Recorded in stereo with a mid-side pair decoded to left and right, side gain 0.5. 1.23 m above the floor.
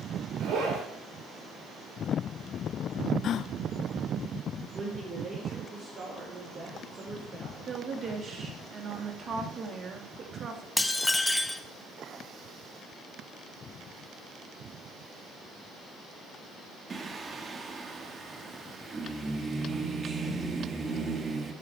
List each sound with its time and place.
0.4 s a zipper: 65° right, 5 m
3.2 s a gasp: 60° left, 0.6 m
4.7 s a man speaking: 35° right, 5 m
7.7 s a woman speaking: 40° right, 3 m
10.8 s dishes clattering: 15° left, 1.0 m
16.9 s singing: 30° right, 1.7 m